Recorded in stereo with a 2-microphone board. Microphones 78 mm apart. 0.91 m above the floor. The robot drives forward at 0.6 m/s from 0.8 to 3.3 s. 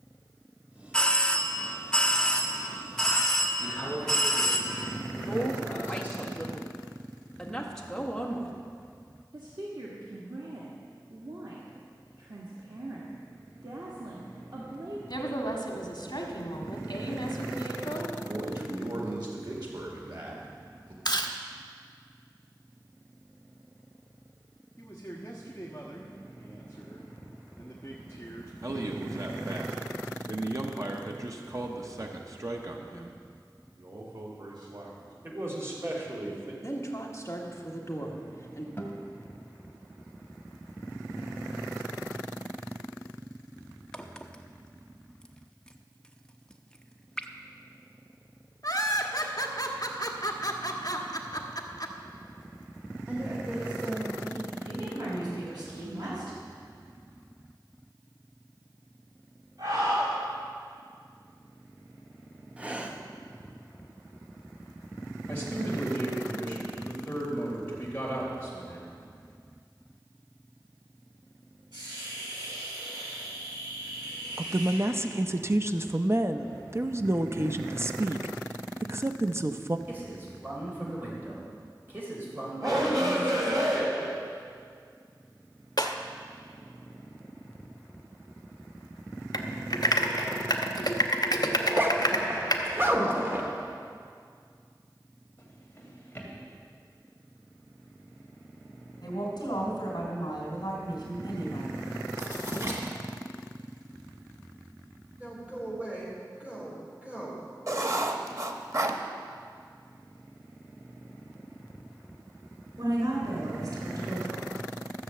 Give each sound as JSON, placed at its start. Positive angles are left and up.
{"t": 0.9, "sound": "a doorbell", "side_deg": 10, "distance_m": 0.8}
{"t": 3.6, "sound": "a man speaking", "side_deg": -20, "distance_m": 5.0}
{"t": 5.3, "sound": "a woman speaking", "side_deg": 5, "distance_m": 1.7}
{"t": 9.3, "sound": "a woman speaking", "side_deg": -70, "distance_m": 1.6}
{"t": 15.1, "sound": "a woman speaking", "side_deg": 70, "distance_m": 2.0}
{"t": 18.2, "sound": "a man speaking", "side_deg": -65, "distance_m": 2.0}
{"t": 21.1, "sound": "chewing", "side_deg": 70, "distance_m": 1.0}
{"t": 24.8, "sound": "a man speaking", "side_deg": 35, "distance_m": 1.5}
{"t": 28.6, "sound": "a man speaking", "side_deg": -45, "distance_m": 0.9}
{"t": 33.8, "sound": "a man speaking", "side_deg": -65, "distance_m": 2.0}
{"t": 35.2, "sound": "a man speaking", "side_deg": -35, "distance_m": 3.0}
{"t": 36.6, "sound": "a woman speaking", "side_deg": 40, "distance_m": 1.7}
{"t": 38.8, "sound": "a guitar", "side_deg": 25, "distance_m": 1.7}
{"t": 43.9, "sound": "a crack", "side_deg": 10, "distance_m": 0.7}
{"t": 48.6, "sound": "laughter", "side_deg": 55, "distance_m": 1.5}
{"t": 53.1, "sound": "a woman speaking", "side_deg": -20, "distance_m": 1.4}
{"t": 54.6, "sound": "a woman speaking", "side_deg": -70, "distance_m": 6.0}
{"t": 59.6, "sound": "a scream", "side_deg": -60, "distance_m": 4.0}
{"t": 62.6, "sound": "breathing", "side_deg": -15, "distance_m": 0.9}
{"t": 65.3, "sound": "a man speaking", "side_deg": 20, "distance_m": 3.0}
{"t": 71.7, "sound": "a hiss", "side_deg": -90, "distance_m": 6.0}
{"t": 74.4, "sound": "a woman speaking", "side_deg": -35, "distance_m": 0.6}
{"t": 79.9, "sound": "a man speaking", "side_deg": -25, "distance_m": 4.0}
{"t": 82.6, "sound": "a shout", "side_deg": -55, "distance_m": 4.0}
{"t": 85.8, "sound": "breaking glass", "side_deg": 60, "distance_m": 0.8}
{"t": 89.3, "sound": "typing on a keyboard", "side_deg": 60, "distance_m": 1.0}
{"t": 91.6, "sound": "a zipper", "side_deg": -30, "distance_m": 1.3}
{"t": 95.4, "sound": "a drawer", "side_deg": 25, "distance_m": 2.5}
{"t": 99.0, "sound": "a woman speaking", "side_deg": 70, "distance_m": 3.0}
{"t": 102.2, "sound": "writing", "side_deg": -50, "distance_m": 1.9}
{"t": 105.2, "sound": "a man speaking", "side_deg": -15, "distance_m": 3.5}
{"t": 107.7, "sound": "writing", "side_deg": -45, "distance_m": 0.9}
{"t": 112.8, "sound": "a woman speaking", "side_deg": -65, "distance_m": 4.0}